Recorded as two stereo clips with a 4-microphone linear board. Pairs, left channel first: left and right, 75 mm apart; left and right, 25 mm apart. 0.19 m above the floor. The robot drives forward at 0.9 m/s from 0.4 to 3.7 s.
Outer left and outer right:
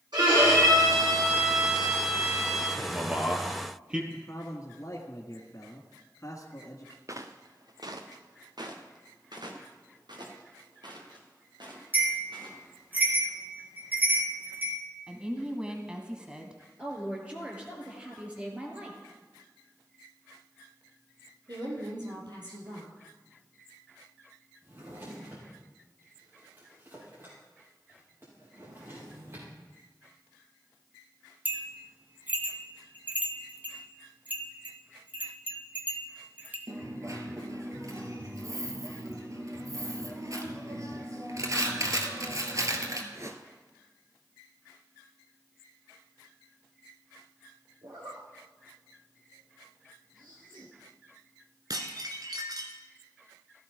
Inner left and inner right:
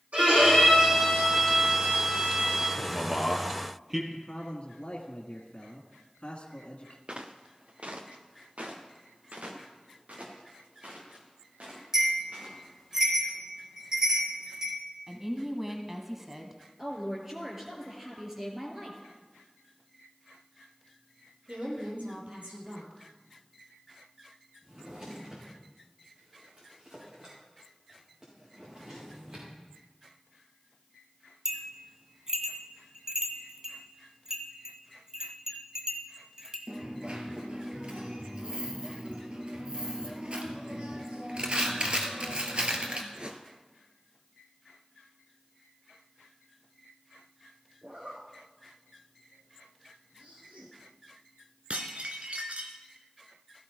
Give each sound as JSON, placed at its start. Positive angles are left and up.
{"t": 0.1, "sound": "a violin", "side_deg": -80, "distance_m": 8.0}
{"t": 2.8, "sound": "a man speaking", "side_deg": -15, "distance_m": 3.0}
{"t": 4.1, "sound": "a man speaking", "side_deg": 45, "distance_m": 1.7}
{"t": 7.1, "sound": "footsteps", "side_deg": -45, "distance_m": 1.3}
{"t": 11.9, "sound": "a bell", "side_deg": -25, "distance_m": 5.5}
{"t": 15.1, "sound": "a woman speaking", "side_deg": -10, "distance_m": 1.4}
{"t": 16.8, "sound": "a woman speaking", "side_deg": -20, "distance_m": 4.0}
{"t": 21.5, "sound": "a woman speaking", "side_deg": -70, "distance_m": 4.5}
{"t": 24.6, "sound": "a drawer", "side_deg": -40, "distance_m": 9.5}
{"t": 31.4, "sound": "a bell", "side_deg": -20, "distance_m": 1.9}
{"t": 36.7, "sound": "a dropped coin", "side_deg": -45, "distance_m": 1.8}
{"t": 43.1, "sound": "a whoosh", "side_deg": -40, "distance_m": 1.4}
{"t": 47.8, "sound": "a zipper", "side_deg": -80, "distance_m": 6.0}
{"t": 51.7, "sound": "dishes clattering", "side_deg": -60, "distance_m": 1.6}